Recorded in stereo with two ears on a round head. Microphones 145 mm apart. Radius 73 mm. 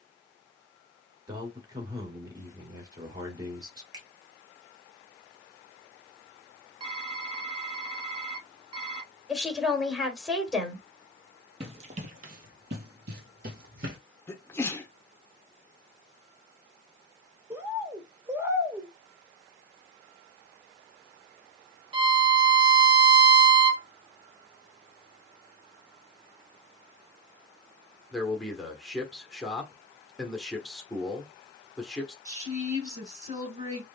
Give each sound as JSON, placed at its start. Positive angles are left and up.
{"t": 1.3, "sound": "a man speaking", "side_deg": -25, "distance_m": 1.4}
{"t": 3.9, "sound": "a finger snap", "side_deg": -25, "distance_m": 1.3}
{"t": 6.8, "sound": "typing on a keyboard", "side_deg": -30, "distance_m": 0.8}
{"t": 9.3, "sound": "a woman speaking", "side_deg": 0, "distance_m": 1.3}
{"t": 11.6, "sound": "running footsteps", "side_deg": -35, "distance_m": 0.9}
{"t": 14.3, "sound": "a sneeze", "side_deg": 15, "distance_m": 0.7}
{"t": 17.5, "sound": "a bird", "side_deg": -15, "distance_m": 0.8}
{"t": 21.9, "sound": "a violin", "side_deg": -30, "distance_m": 0.7}
{"t": 28.1, "sound": "a man speaking", "side_deg": 0, "distance_m": 1.0}
{"t": 32.2, "sound": "a woman speaking", "side_deg": -25, "distance_m": 2.0}